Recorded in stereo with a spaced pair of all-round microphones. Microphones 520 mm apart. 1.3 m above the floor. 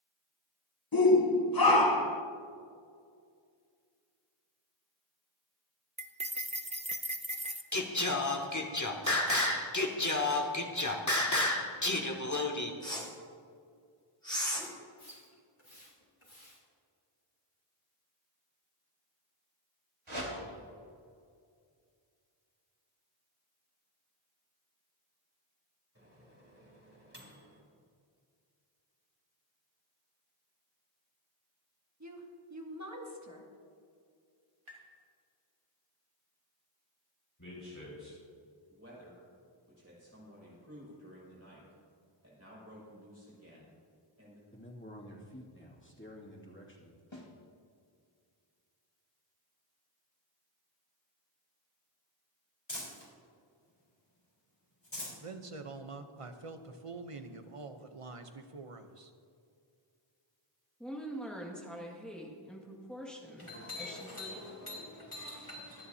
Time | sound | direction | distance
0.9 | a shout | 40° left (ahead or behind) | 1.0 m
6.0 | cutlery clinking | 15° right (ahead or behind) | 0.5 m
7.7 | singing | 35° left (ahead or behind) | 1.1 m
12.8 | a whoosh | 10° left (ahead or behind) | 1.8 m
15.0 | a splash | 65° left (ahead or behind) | 3 m
20.1 | a whoosh | 70° right (ahead or behind) | 2.5 m
25.9 | a microwave | 25° right (ahead or behind) | 3 m
32.0 | a woman speaking | 30° right (ahead or behind) | 1.5 m
34.7 | tapping | 65° right (ahead or behind) | 3 m
37.4 | a man speaking | 35° left (ahead or behind) | 5.5 m
38.7 | a man speaking | 30° right (ahead or behind) | 6 m
44.5 | a man speaking | 20° left (ahead or behind) | 2.5 m
47.1 | a snare drum | 60° left (ahead or behind) | 2.5 m
52.7 | crumpling | 80° left | 4.5 m
55.2 | a man speaking | 80° right | 0.9 m
60.8 | a woman speaking | centre (ahead or behind) | 1.9 m
63.4 | a clink | 65° left (ahead or behind) | 3.5 m